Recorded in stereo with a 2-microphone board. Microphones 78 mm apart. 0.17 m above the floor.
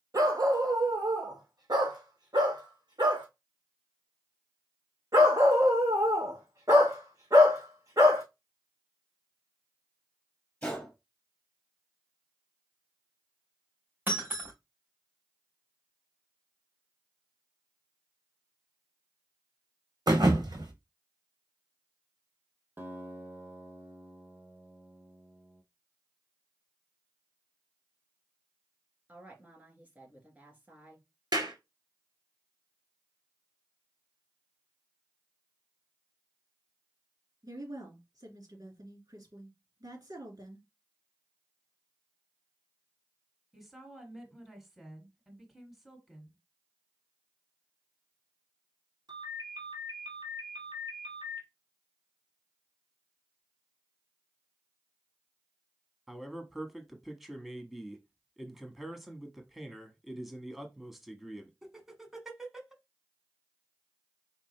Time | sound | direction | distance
0.1 | a dog barking | 55° right (ahead or behind) | 1.4 m
5.1 | a dog barking | 45° right (ahead or behind) | 3 m
10.6 | a gunshot | 15° left (ahead or behind) | 2.5 m
14.1 | breaking glass | 25° right (ahead or behind) | 4 m
20.1 | a thud | 60° right (ahead or behind) | 1.3 m
22.8 | a guitar | 25° right (ahead or behind) | 1.2 m
29.1 | a woman speaking | 20° right (ahead or behind) | 2.5 m
31.3 | a clap | 65° right (ahead or behind) | 2 m
37.4 | a woman speaking | 55° right (ahead or behind) | 2.5 m
43.5 | a woman speaking | centre (ahead or behind) | 1.4 m
49.1 | a ringtone | 70° right (ahead or behind) | 3 m
56.1 | a man speaking | centre (ahead or behind) | 1.0 m
61.6 | laughter | 5° right (ahead or behind) | 1.2 m